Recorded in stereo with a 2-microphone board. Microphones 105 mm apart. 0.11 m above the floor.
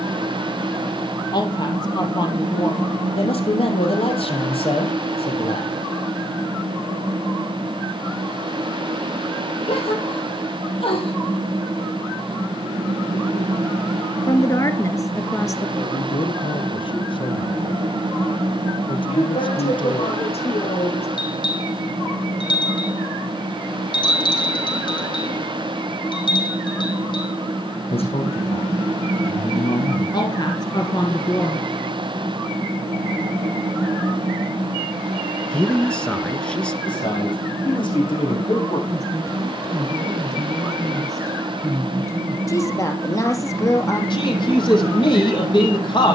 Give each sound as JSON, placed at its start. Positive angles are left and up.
{"t": 1.3, "sound": "a woman speaking", "side_deg": 45, "distance_m": 3.0}
{"t": 3.2, "sound": "a man speaking", "side_deg": 65, "distance_m": 4.0}
{"t": 9.7, "sound": "a gasp", "side_deg": 60, "distance_m": 4.5}
{"t": 14.3, "sound": "a woman speaking", "side_deg": 30, "distance_m": 2.0}
{"t": 15.8, "sound": "a man speaking", "side_deg": 55, "distance_m": 2.5}
{"t": 19.1, "sound": "a woman speaking", "side_deg": 75, "distance_m": 6.5}
{"t": 21.2, "sound": "a bell", "side_deg": 50, "distance_m": 4.5}
{"t": 27.9, "sound": "a man speaking", "side_deg": 70, "distance_m": 6.0}
{"t": 30.1, "sound": "a woman speaking", "side_deg": 40, "distance_m": 2.0}
{"t": 35.5, "sound": "a man speaking", "side_deg": 10, "distance_m": 1.4}
{"t": 36.8, "sound": "a man speaking", "side_deg": 50, "distance_m": 9.5}
{"t": 38.9, "sound": "a woman speaking", "side_deg": -30, "distance_m": 3.0}
{"t": 42.5, "sound": "a woman speaking", "side_deg": 30, "distance_m": 2.5}
{"t": 44.1, "sound": "a man speaking", "side_deg": 50, "distance_m": 4.5}